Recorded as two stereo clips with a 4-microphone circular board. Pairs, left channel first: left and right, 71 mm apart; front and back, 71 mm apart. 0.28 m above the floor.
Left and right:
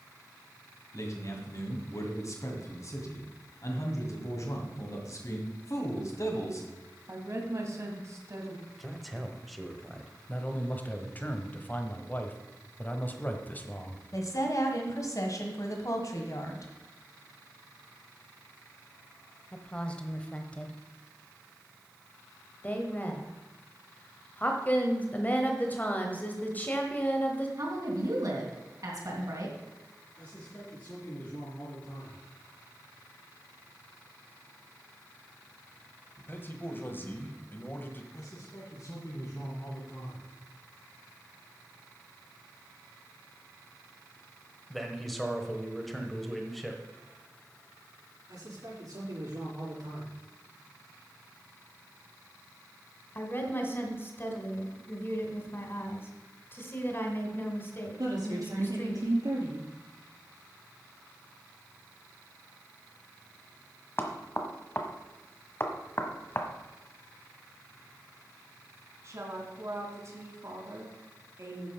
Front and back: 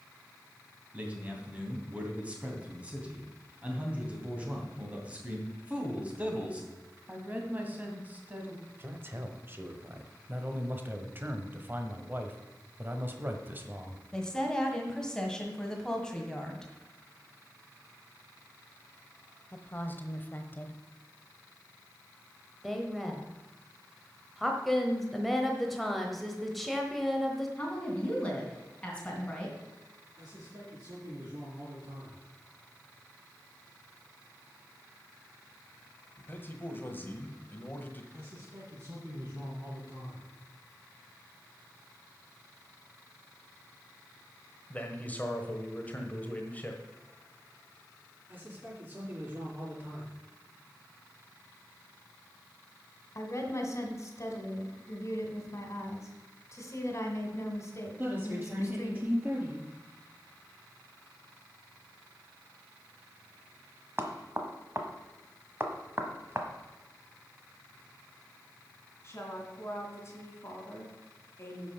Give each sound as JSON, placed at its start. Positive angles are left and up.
{"t": 0.9, "sound": "a man speaking", "azimuth_deg": 110, "distance_m": 2.5}
{"t": 7.1, "sound": "a woman speaking", "azimuth_deg": -120, "distance_m": 2.0}
{"t": 8.7, "sound": "a man speaking", "azimuth_deg": 180, "distance_m": 1.1}
{"t": 10.3, "sound": "a man speaking", "azimuth_deg": 135, "distance_m": 1.3}
{"t": 14.1, "sound": "a woman speaking", "azimuth_deg": 75, "distance_m": 1.6}
{"t": 19.5, "sound": "a woman speaking", "azimuth_deg": 30, "distance_m": 1.0}
{"t": 22.6, "sound": "a woman speaking", "azimuth_deg": 85, "distance_m": 1.2}
{"t": 27.6, "sound": "a woman speaking", "azimuth_deg": -75, "distance_m": 3.0}
{"t": 30.2, "sound": "a man speaking", "azimuth_deg": 155, "distance_m": 3.5}
{"t": 36.2, "sound": "a man speaking", "azimuth_deg": 45, "distance_m": 1.5}
{"t": 38.1, "sound": "a man speaking", "azimuth_deg": 130, "distance_m": 4.5}
{"t": 44.7, "sound": "a man speaking", "azimuth_deg": 0, "distance_m": 1.4}
{"t": 48.3, "sound": "a man speaking", "azimuth_deg": -115, "distance_m": 5.5}
{"t": 53.1, "sound": "a woman speaking", "azimuth_deg": 40, "distance_m": 2.0}
{"t": 58.0, "sound": "a woman speaking", "azimuth_deg": -115, "distance_m": 5.5}
{"t": 64.0, "sound": "knocking", "azimuth_deg": 135, "distance_m": 1.3}
{"t": 69.0, "sound": "a woman speaking", "azimuth_deg": -50, "distance_m": 2.0}